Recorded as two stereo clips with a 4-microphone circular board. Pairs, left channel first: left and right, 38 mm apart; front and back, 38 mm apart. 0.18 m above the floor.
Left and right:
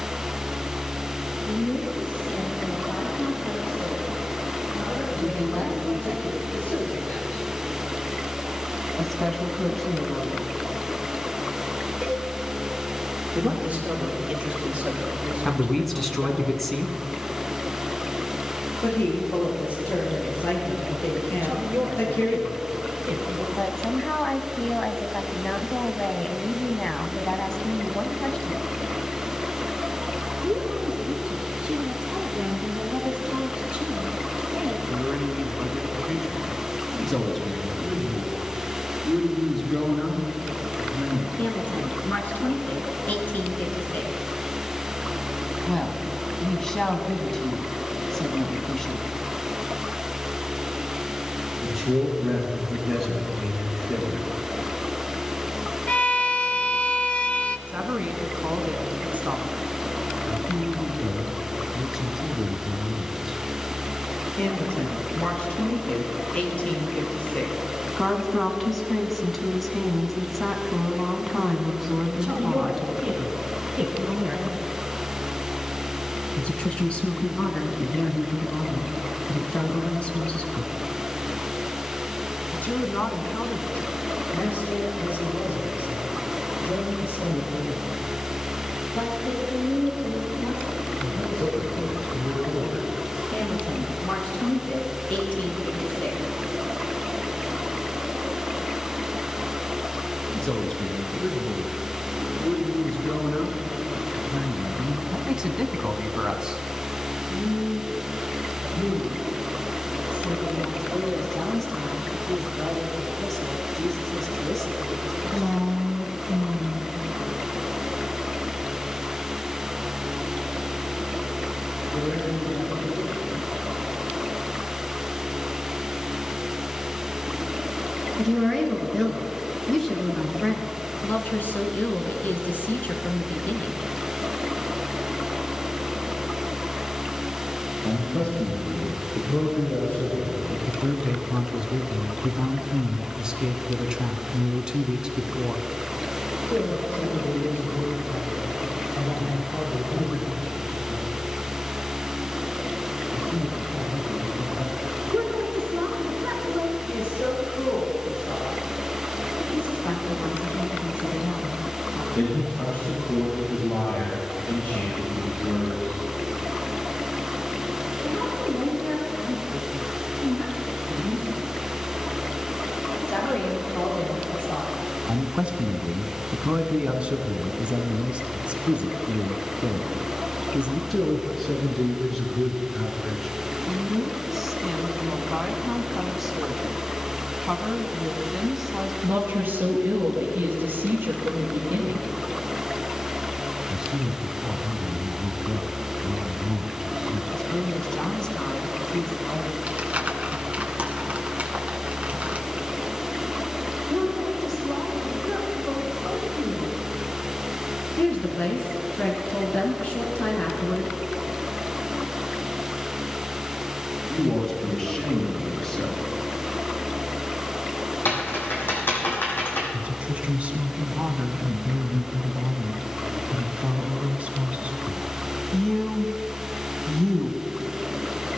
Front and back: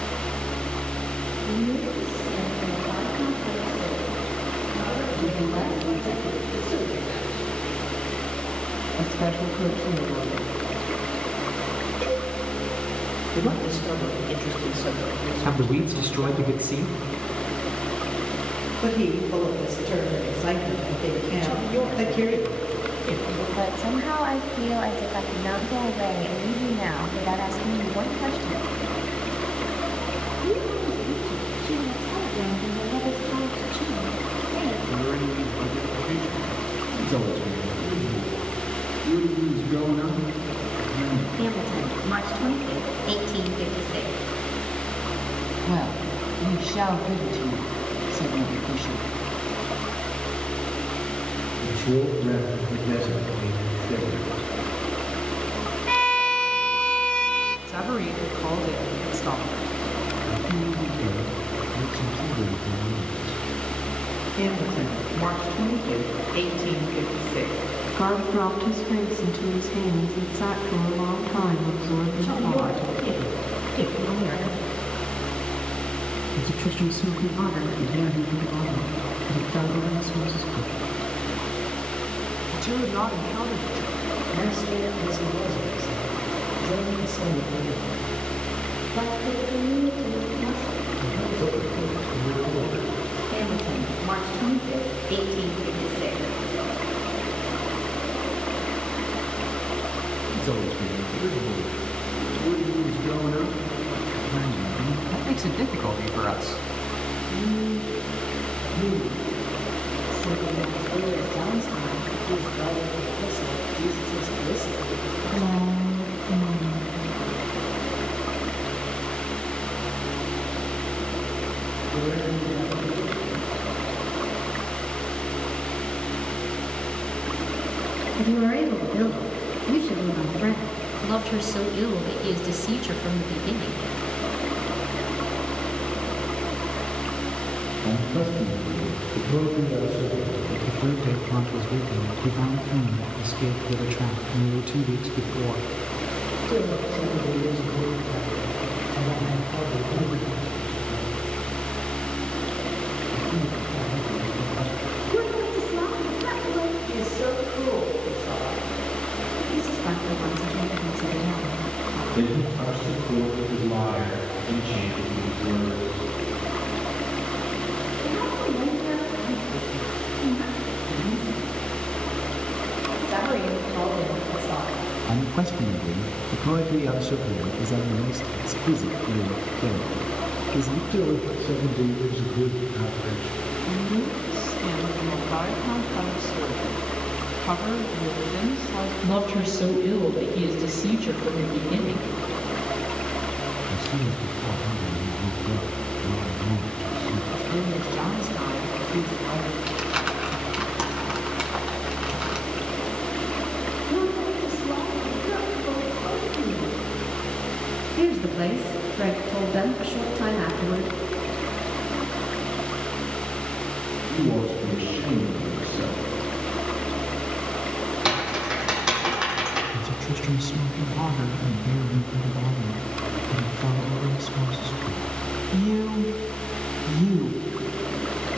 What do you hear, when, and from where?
1.5 s a woman speaking: 100° left, 3 m; by 6.1 s 115° left, 5 m
5.1 s a man speaking: 50° left, 5.5 m
9.0 s a woman speaking: 5° left, 1.4 m
12.0 s a cowbell: 5° right, 4 m
13.3 s a man speaking: 35° right, 4.5 m
15.4 s a man speaking: 175° left, 1.4 m
18.8 s a woman speaking: 80° left, 4 m
21.4 s a woman speaking: 70° right, 3 m
23.6 s a woman speaking: 100° left, 1.1 m
30.4 s a woman speaking: 150° right, 1.6 m
34.9 s a man speaking: 25° right, 1.3 m
36.9 s a man speaking: straight behind, 3 m
41.4 s a woman speaking: 120° left, 2.5 m
45.7 s a woman speaking: 155° left, 1.2 m
51.6 s a man speaking: straight ahead, 5 m
55.9 s a violin: 50° left, 0.7 m
57.7 s a woman speaking: 105° right, 1.5 m
60.3 s a man speaking: 160° right, 1.3 m
64.4 s a woman speaking: 35° left, 3.5 m
68.0 s a woman speaking: 5° right, 1.9 m
72.2 s a woman speaking: 25° right, 2.5 m
76.4 s a woman speaking: 40° left, 2.0 m
82.5 s a woman speaking: 115° left, 1.5 m
84.3 s a man speaking: 75° left, 3.5 m
89.0 s a woman speaking: 100° left, 6.5 m
91.0 s a man speaking: 35° left, 4.5 m
93.3 s a woman speaking: 130° left, 5.5 m
100.3 s a man speaking: 25° left, 2.5 m
105.1 s a man speaking: 130° right, 1.1 m
107.3 s a woman speaking: 65° left, 5.5 m
110.7 s a woman speaking: 5° left, 4.5 m
115.2 s a woman speaking: 175° left, 1.2 m
121.9 s a man speaking: 90° left, 3.5 m
128.2 s a woman speaking: 5° left, 2.5 m
131.0 s a woman speaking: 100° left, 1.8 m
137.8 s a man speaking: 125° left, 4 m
140.7 s a man speaking: 145° right, 1.5 m
146.5 s a man speaking: 90° left, 6.5 m
153.1 s a man speaking: 45° left, 3.5 m
155.1 s a woman speaking: 70° right, 2.5 m
156.9 s a man speaking: 100° left, 6.5 m
159.5 s a woman speaking: 95° left, 3.5 m
162.2 s a man speaking: 125° left, 5 m
168.0 s a woman speaking: 45° left, 3.5 m
173.1 s a woman speaking: 130° left, 4.5 m
175.1 s a man speaking: 120° right, 1.2 m
180.9 s a man speaking: straight ahead, 2.0 m
183.7 s a woman speaking: 20° right, 1.7 m
189.0 s a woman speaking: 85° right, 3 m
193.7 s a man speaking: 85° right, 1.5 m
197.3 s a woman speaking: 155° left, 1.3 m
199.7 s crumpling: 120° right, 2 m
203.9 s a woman speaking: straight ahead, 6.5 m
208.0 s a woman speaking: 125° left, 2 m
214.1 s a man speaking: 160° left, 4.5 m
218.1 s typing on a keyboard: 110° left, 3.5 m
219.7 s a woman speaking: 90° right, 1.8 m
225.5 s a woman speaking: 160° left, 1.3 m